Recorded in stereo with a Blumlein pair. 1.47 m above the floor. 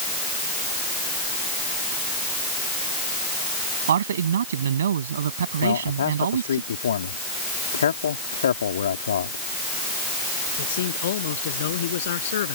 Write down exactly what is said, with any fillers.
Martha Ignatyevna knows of a preparation well, I and always... the street before me. Careful, careful where I saw it. It seemed almost as though he was our servant.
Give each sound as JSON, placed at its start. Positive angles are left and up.
{"t": 3.9, "sound": "a man speaking", "azimuth_deg": -65}
{"t": 5.6, "sound": "a man speaking", "azimuth_deg": 65}
{"t": 10.6, "sound": "a man speaking", "azimuth_deg": 60}